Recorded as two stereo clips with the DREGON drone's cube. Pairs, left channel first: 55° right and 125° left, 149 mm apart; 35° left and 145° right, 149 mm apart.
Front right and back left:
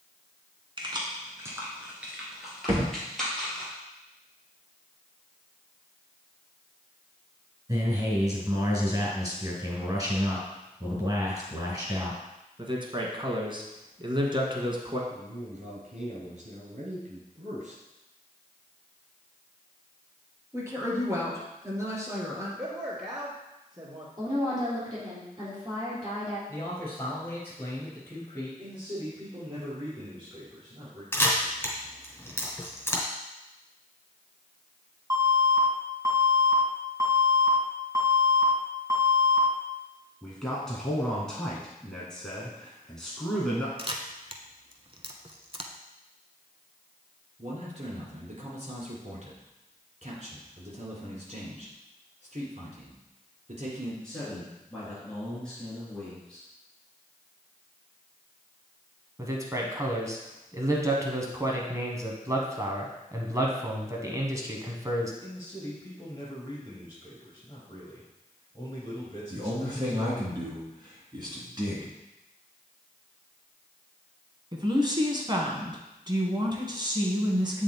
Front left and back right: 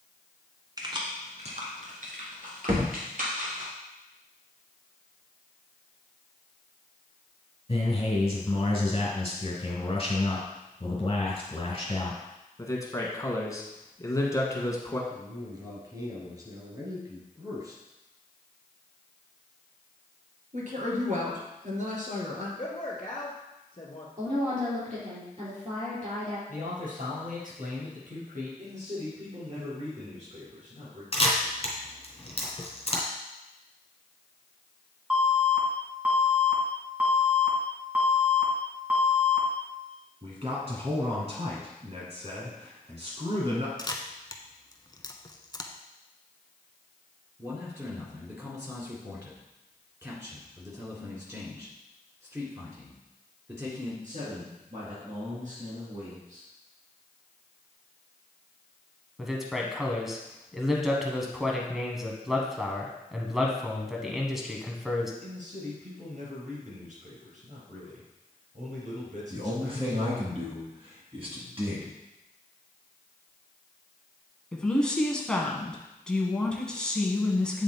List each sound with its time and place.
0.8 s keys jangling: 165° left, 1.4 m; by 3.7 s 140° right, 3.5 m
2.7 s a thud: straight behind, 2.5 m
7.7 s a man speaking: 70° left, 2.5 m
12.6 s a man speaking: 90° left, 1.4 m
15.1 s a man speaking: 150° left, 2.5 m
20.5 s a woman speaking: 165° right, 2.5 m
22.6 s a man speaking: 65° left, 1.6 m
24.2 s a woman speaking: 175° right, 4 m
26.5 s a man speaking: 130° right, 3.5 m
28.6 s a man speaking: straight behind, 3.5 m
31.1 s a camera shutter: 10° left, 1.8 m
35.1 s an alarm: 140° left, 2 m
40.2 s a man speaking: 140° right, 1.5 m
43.8 s a camera shutter: 90° left, 0.7 m
47.4 s a man speaking: 150° left, 2 m
54.0 s a man speaking: 140° right, 3 m
59.2 s a man speaking: 130° left, 1.0 m
65.2 s a man speaking: 125° right, 3 m
69.3 s a man speaking: 175° left, 2.5 m
74.5 s a woman speaking: 115° left, 1.2 m